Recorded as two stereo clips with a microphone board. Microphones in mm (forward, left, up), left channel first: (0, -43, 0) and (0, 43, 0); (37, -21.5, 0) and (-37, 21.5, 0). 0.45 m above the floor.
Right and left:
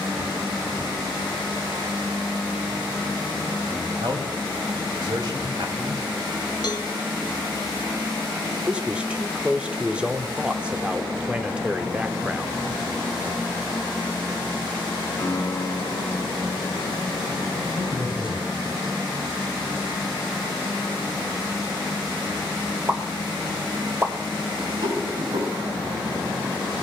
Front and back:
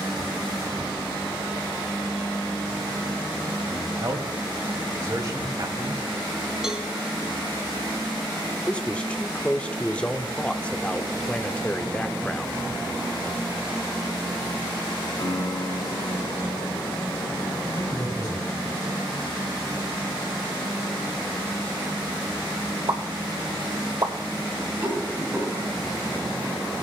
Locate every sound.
3.7 s a man speaking: 110° left, 2.5 m
6.6 s a cowbell: 125° right, 1.3 m
8.7 s a man speaking: 30° left, 0.8 m
15.2 s a piano: 40° right, 3.5 m
17.7 s a man speaking: 20° left, 7 m
22.9 s a pop: 140° left, 1.7 m
24.8 s a rattle: 80° left, 5 m